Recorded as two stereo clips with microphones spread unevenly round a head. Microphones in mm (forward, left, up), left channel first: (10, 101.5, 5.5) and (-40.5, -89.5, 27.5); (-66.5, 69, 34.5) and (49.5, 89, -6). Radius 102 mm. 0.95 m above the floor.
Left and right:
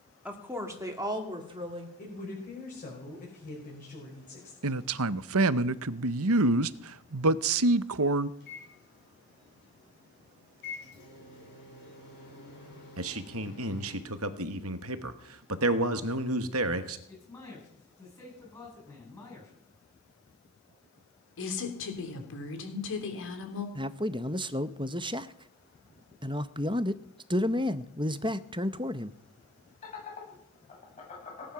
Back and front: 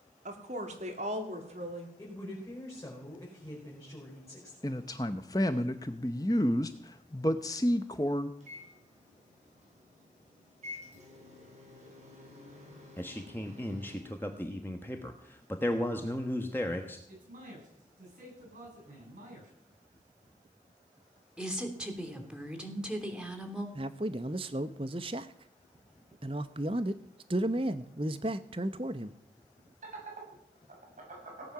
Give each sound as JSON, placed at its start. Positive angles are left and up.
{"t": 0.2, "sound": "a woman speaking", "azimuth_deg": -20, "distance_m": 1.8}
{"t": 2.0, "sound": "a woman speaking", "azimuth_deg": 125, "distance_m": 5.0}
{"t": 4.6, "sound": "a man speaking", "azimuth_deg": -95, "distance_m": 0.6}
{"t": 8.4, "sound": "a microwave", "azimuth_deg": 35, "distance_m": 8.0}
{"t": 13.0, "sound": "a man speaking", "azimuth_deg": -85, "distance_m": 1.2}
{"t": 17.1, "sound": "a man speaking", "azimuth_deg": 0, "distance_m": 9.5}
{"t": 21.4, "sound": "a woman speaking", "azimuth_deg": 90, "distance_m": 3.0}
{"t": 23.8, "sound": "a man speaking", "azimuth_deg": -35, "distance_m": 0.6}
{"t": 29.8, "sound": "laughter", "azimuth_deg": 15, "distance_m": 7.0}